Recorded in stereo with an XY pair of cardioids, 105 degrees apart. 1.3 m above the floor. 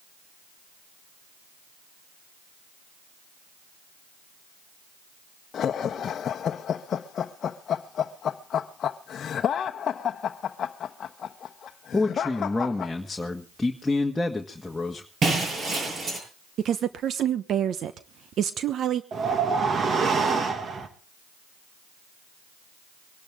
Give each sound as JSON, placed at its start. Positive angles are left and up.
{"t": 5.5, "sound": "laughter", "azimuth_deg": 50, "distance_m": 0.9}
{"t": 11.9, "sound": "a man speaking", "azimuth_deg": 15, "distance_m": 1.6}
{"t": 15.2, "sound": "breaking glass", "azimuth_deg": -45, "distance_m": 8.5}
{"t": 16.6, "sound": "a woman speaking", "azimuth_deg": -60, "distance_m": 1.0}
{"t": 19.1, "sound": "a whoosh", "azimuth_deg": -45, "distance_m": 2.0}